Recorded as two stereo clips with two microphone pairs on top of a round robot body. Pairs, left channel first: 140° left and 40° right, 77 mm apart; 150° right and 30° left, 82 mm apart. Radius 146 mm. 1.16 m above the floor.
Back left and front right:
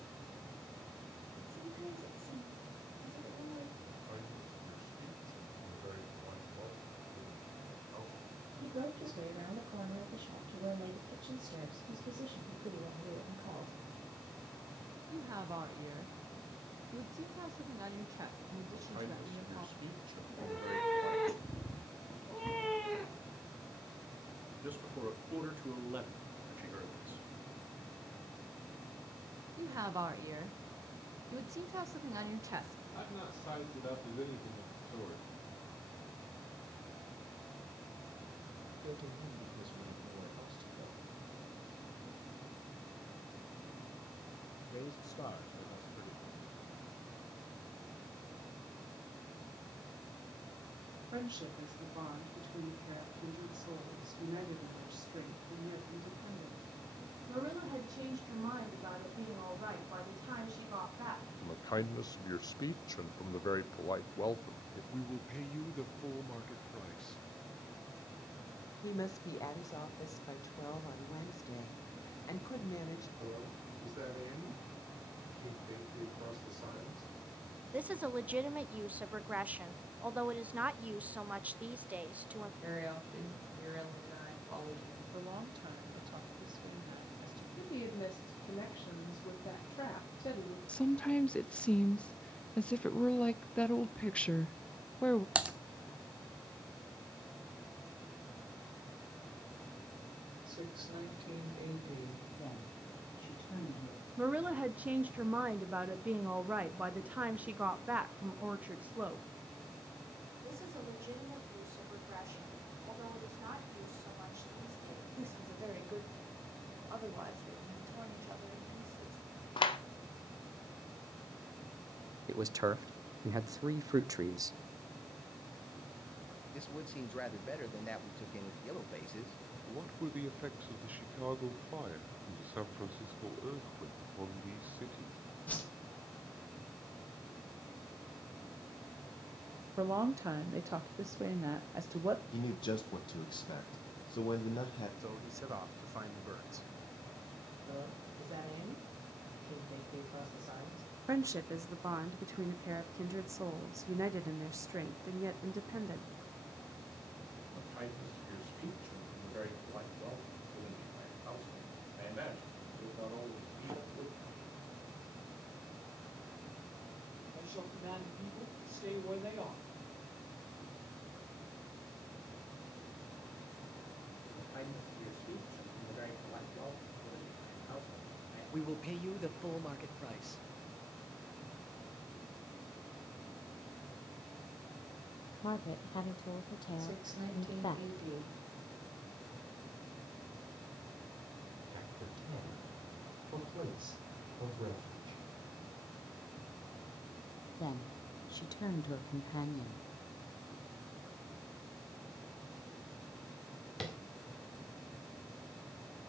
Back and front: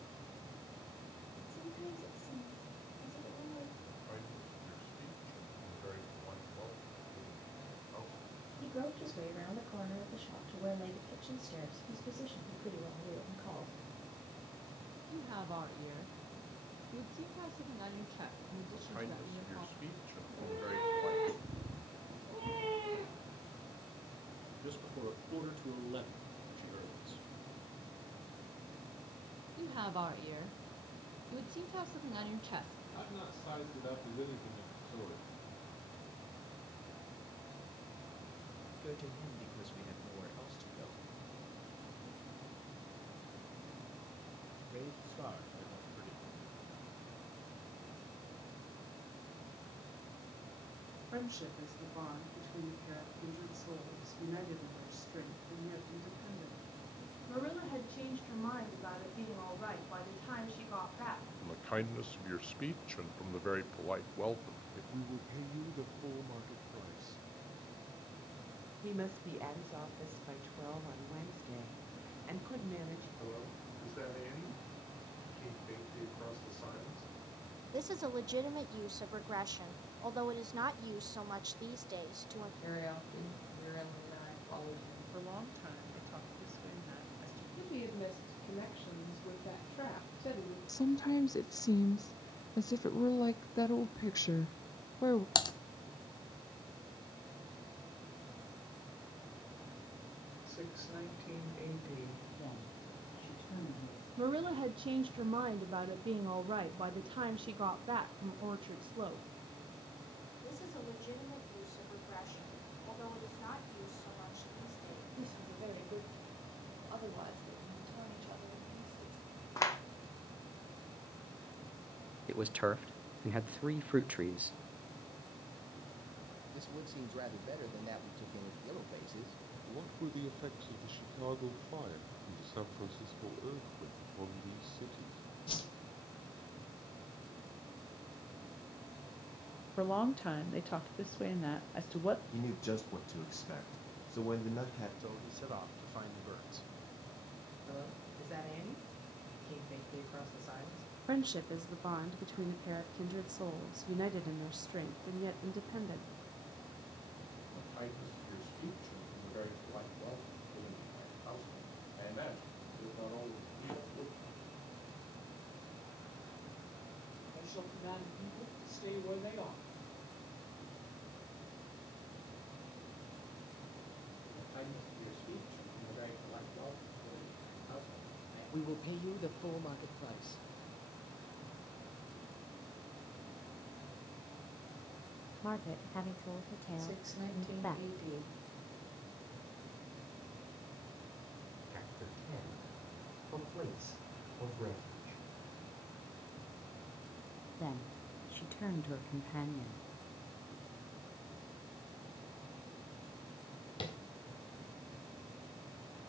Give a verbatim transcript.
He groped his way round the corner of the shop to where lay the kitchen steps, whose position he pretty well knew, and called. You have our ear. You seem to have something on your chest, in addition to that in your mouth. Just before a quarter to eleven, she heard this. You have our ear. You would seem to have something on your chest. I've not sized it up as anything of the sort. Go to him because we have nowhere else to go. Raised stars are less pretty. Friendship is the bond between a pair of kindred souls, united in their strength and yet independent. Marilla had changed her mind about it being all right by the time she got back. From the kindness of your speech and from the very polite welcome. If we will pay you the full market price. He must be at his office by twelve on Wednesday, and could manage. Hello, is that Annie? Came faintly across the silence. This is a legitimate use of regression, although it is not used so much these days to... Very often, Marilla and I followed him for a long time and talked this way night. Could we have missed connections with that trap? Sometimes it seems as if it were like that old picture, where... six nineteen A D. Marilla had changed her mind about it being all right by the time she got back from Orchard Slope. This is a legitimate use of regression, although it is not used so much these days. This was a very good thing. Otherwise, they would have torn each other in pieces. It was turfed and had three fruit trees. This wood seems rather better than that we took in with Yellow Faces. What were the effects of the Chicago fire and the San Francisco earthquake on these cities? For a long time, they talked this way and that as to what... He knew just what to expect. So when the nut had... So he set off to find the birds. Hello, is that Annie? Came faintly across the silence. Friendship is the bond between a pair of kindred souls, united in their strength and yet independent. The kindness of your speech and from the very polite welcome given by the household. I imagine it would not always be that way. I shall command the people to stay where they are. The kindness of your speech and from the very polite welcome given by the household. We will pay you the full market price. Margaret, having told her tale, six nineteen A D. Chapter ten. A Place of Refuge. Then she turned to her companion.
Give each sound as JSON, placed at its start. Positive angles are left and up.
{"t": 1.5, "sound": "a woman speaking", "azimuth_deg": -100, "distance_m": 6.0}
{"t": 3.8, "sound": "a man speaking", "azimuth_deg": -85, "distance_m": 5.5}
{"t": 8.6, "sound": "a woman speaking", "azimuth_deg": -55, "distance_m": 2.5}
{"t": 15.1, "sound": "a woman speaking", "azimuth_deg": 0, "distance_m": 1.1}
{"t": 18.7, "sound": "a man speaking", "azimuth_deg": -35, "distance_m": 2.0}
{"t": 20.2, "sound": "a cat meowing", "azimuth_deg": 50, "distance_m": 1.2}
{"t": 24.6, "sound": "a man speaking", "azimuth_deg": 25, "distance_m": 2.0}
{"t": 29.6, "sound": "a woman speaking", "azimuth_deg": 5, "distance_m": 1.0}
{"t": 32.9, "sound": "a man speaking", "azimuth_deg": -165, "distance_m": 3.0}
{"t": 38.7, "sound": "a man speaking", "azimuth_deg": -65, "distance_m": 1.0}
{"t": 44.7, "sound": "a man speaking", "azimuth_deg": 95, "distance_m": 0.7}
{"t": 51.1, "sound": "a woman speaking", "azimuth_deg": -20, "distance_m": 3.5}
{"t": 57.3, "sound": "a woman speaking", "azimuth_deg": -80, "distance_m": 3.5}
{"t": 61.4, "sound": "a man speaking", "azimuth_deg": 135, "distance_m": 0.7}
{"t": 64.9, "sound": "a man speaking", "azimuth_deg": 60, "distance_m": 0.8}
{"t": 68.8, "sound": "a woman speaking", "azimuth_deg": 95, "distance_m": 1.3}
{"t": 73.2, "sound": "a man speaking", "azimuth_deg": -75, "distance_m": 4.5}
{"t": 77.7, "sound": "a woman speaking", "azimuth_deg": 25, "distance_m": 0.7}
{"t": 82.6, "sound": "a woman speaking", "azimuth_deg": -115, "distance_m": 4.5}
{"t": 85.1, "sound": "a woman speaking", "azimuth_deg": -30, "distance_m": 1.9}
{"t": 87.6, "sound": "a woman speaking", "azimuth_deg": -170, "distance_m": 2.0}
{"t": 90.7, "sound": "a woman speaking", "azimuth_deg": -155, "distance_m": 0.5}
{"t": 95.3, "sound": "typing on a keyboard", "azimuth_deg": -115, "distance_m": 0.7}
{"t": 100.5, "sound": "a woman speaking", "azimuth_deg": -45, "distance_m": 5.5}
{"t": 102.4, "sound": "a woman speaking", "azimuth_deg": -155, "distance_m": 2.0}
{"t": 104.2, "sound": "a woman speaking", "azimuth_deg": 30, "distance_m": 0.7}
{"t": 110.4, "sound": "a woman speaking", "azimuth_deg": -100, "distance_m": 4.0}
{"t": 115.2, "sound": "a woman speaking", "azimuth_deg": 15, "distance_m": 2.5}
{"t": 119.6, "sound": "a clap", "azimuth_deg": 155, "distance_m": 0.6}
{"t": 122.3, "sound": "a man speaking", "azimuth_deg": -40, "distance_m": 0.7}
{"t": 126.5, "sound": "a man speaking", "azimuth_deg": 60, "distance_m": 0.7}
{"t": 129.7, "sound": "a man speaking", "azimuth_deg": 25, "distance_m": 0.7}
{"t": 135.5, "sound": "a whoosh", "azimuth_deg": -150, "distance_m": 0.6}
{"t": 139.8, "sound": "a woman speaking", "azimuth_deg": -80, "distance_m": 0.8}
{"t": 142.3, "sound": "a man speaking", "azimuth_deg": 155, "distance_m": 1.0}
{"t": 145.0, "sound": "a man speaking", "azimuth_deg": 5, "distance_m": 0.9}
{"t": 147.7, "sound": "a man speaking", "azimuth_deg": -40, "distance_m": 2.5}
{"t": 151.1, "sound": "a woman speaking", "azimuth_deg": 5, "distance_m": 0.7}
{"t": 157.5, "sound": "a man speaking", "azimuth_deg": -115, "distance_m": 4.5}
{"t": 163.6, "sound": "a thud", "azimuth_deg": -90, "distance_m": 2.5}
{"t": 167.3, "sound": "a woman speaking", "azimuth_deg": -105, "distance_m": 6.0}
{"t": 174.3, "sound": "a man speaking", "azimuth_deg": -165, "distance_m": 4.0}
{"t": 178.5, "sound": "a man speaking", "azimuth_deg": -135, "distance_m": 0.9}
{"t": 185.4, "sound": "a woman speaking", "azimuth_deg": 145, "distance_m": 0.5}
{"t": 186.8, "sound": "a woman speaking", "azimuth_deg": -15, "distance_m": 3.0}
{"t": 191.7, "sound": "a man speaking", "azimuth_deg": -30, "distance_m": 4.5}
{"t": 197.6, "sound": "a woman speaking", "azimuth_deg": 150, "distance_m": 1.0}
{"t": 203.8, "sound": "tapping", "azimuth_deg": -135, "distance_m": 1.5}